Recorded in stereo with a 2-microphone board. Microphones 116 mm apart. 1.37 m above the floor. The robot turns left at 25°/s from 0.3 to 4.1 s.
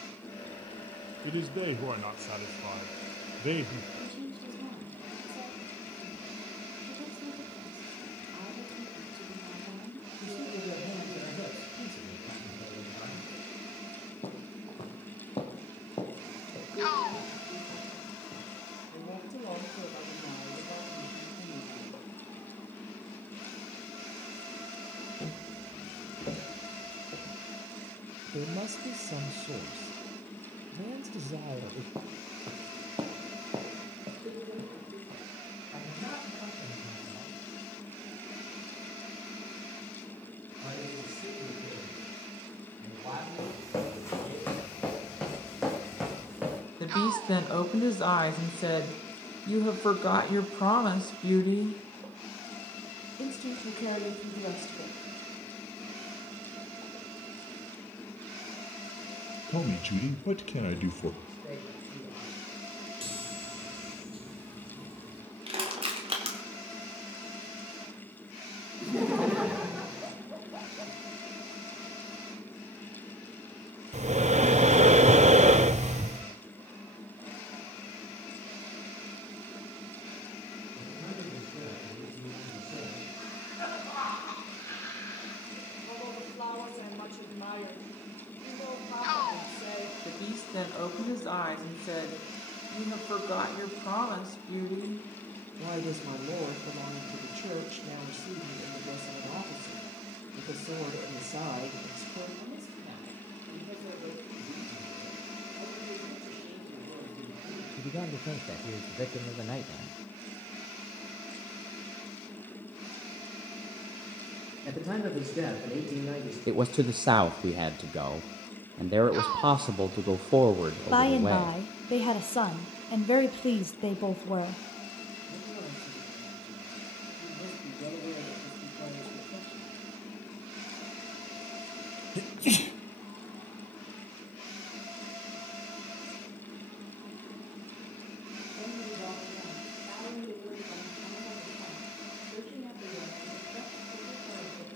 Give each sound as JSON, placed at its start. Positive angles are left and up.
{"t": 1.2, "sound": "a man speaking", "azimuth_deg": -40, "distance_m": 0.6}
{"t": 3.9, "sound": "a woman speaking", "side_deg": -45, "distance_m": 3.5}
{"t": 10.2, "sound": "a man speaking", "side_deg": 70, "distance_m": 3.5}
{"t": 14.2, "sound": "footsteps", "side_deg": 60, "distance_m": 2.5}
{"t": 18.9, "sound": "a woman speaking", "side_deg": 85, "distance_m": 2.5}
{"t": 25.2, "sound": "footsteps", "side_deg": 35, "distance_m": 2.0}
{"t": 28.3, "sound": "a woman speaking", "side_deg": -75, "distance_m": 1.0}
{"t": 31.9, "sound": "footsteps", "side_deg": -30, "distance_m": 1.8}
{"t": 35.7, "sound": "a man speaking", "side_deg": -25, "distance_m": 7.0}
{"t": 40.6, "sound": "a man speaking", "side_deg": -40, "distance_m": 9.0}
{"t": 43.4, "sound": "running footsteps", "side_deg": 30, "distance_m": 4.5}
{"t": 46.8, "sound": "a woman speaking", "side_deg": 40, "distance_m": 1.7}
{"t": 53.2, "sound": "a woman speaking", "side_deg": 85, "distance_m": 2.0}
{"t": 59.5, "sound": "a man speaking", "side_deg": 80, "distance_m": 1.2}
{"t": 61.2, "sound": "a man speaking", "side_deg": -10, "distance_m": 6.5}
{"t": 63.0, "sound": "a chime", "side_deg": -55, "distance_m": 2.5}
{"t": 65.5, "sound": "crushing", "side_deg": -55, "distance_m": 4.0}
{"t": 68.8, "sound": "laughter", "side_deg": -10, "distance_m": 1.8}
{"t": 73.9, "sound": "breathing", "side_deg": -80, "distance_m": 0.6}
{"t": 80.8, "sound": "a man speaking", "side_deg": -30, "distance_m": 7.0}
{"t": 83.2, "sound": "a cough", "side_deg": 25, "distance_m": 4.0}
{"t": 85.9, "sound": "a woman speaking", "side_deg": 60, "distance_m": 5.0}
{"t": 90.0, "sound": "a woman speaking", "side_deg": 35, "distance_m": 2.5}
{"t": 95.6, "sound": "a woman speaking", "side_deg": -80, "distance_m": 2.5}
{"t": 102.4, "sound": "a man speaking", "side_deg": -85, "distance_m": 3.5}
{"t": 107.8, "sound": "a man speaking", "side_deg": 15, "distance_m": 0.7}
{"t": 114.7, "sound": "a man speaking", "side_deg": -5, "distance_m": 2.5}
{"t": 116.5, "sound": "a man speaking", "side_deg": -40, "distance_m": 0.5}
{"t": 120.9, "sound": "a woman speaking", "side_deg": 55, "distance_m": 0.7}
{"t": 125.3, "sound": "a man speaking", "side_deg": 85, "distance_m": 2.5}
{"t": 132.2, "sound": "a sneeze", "side_deg": 85, "distance_m": 0.6}
{"t": 138.6, "sound": "a woman speaking", "side_deg": -10, "distance_m": 6.0}